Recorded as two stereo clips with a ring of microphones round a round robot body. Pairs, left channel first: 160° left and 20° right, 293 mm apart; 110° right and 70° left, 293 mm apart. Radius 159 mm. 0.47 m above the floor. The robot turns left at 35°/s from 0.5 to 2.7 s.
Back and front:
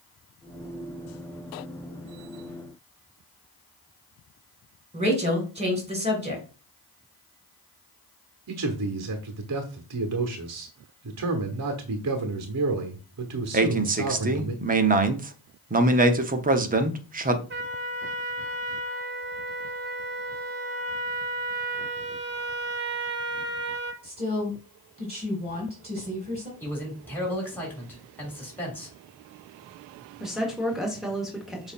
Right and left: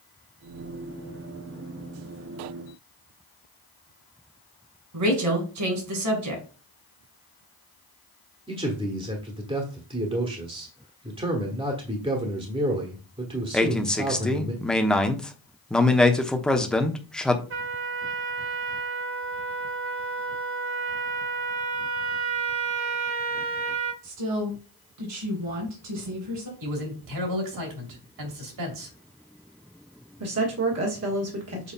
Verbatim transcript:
Rachel changed the subject. Each of these, after the death of Theodosius, determined not to be governors merely, but to assume eighteen sixty, May ninth, nominated for president, Shut. Still, did she want to save herself? He was in terrible excitement and suspense. For such work, us fellows would catch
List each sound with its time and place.
4.9 s a woman speaking: 45° left, 3 m
8.5 s a man speaking: 5° right, 1.2 m
13.5 s a man speaking: 30° right, 0.9 m
17.5 s a trumpet: 25° left, 1.0 m
24.0 s a woman speaking: 45° left, 3 m
26.6 s a man speaking: 75° left, 3 m
30.2 s a woman speaking: 65° left, 1.7 m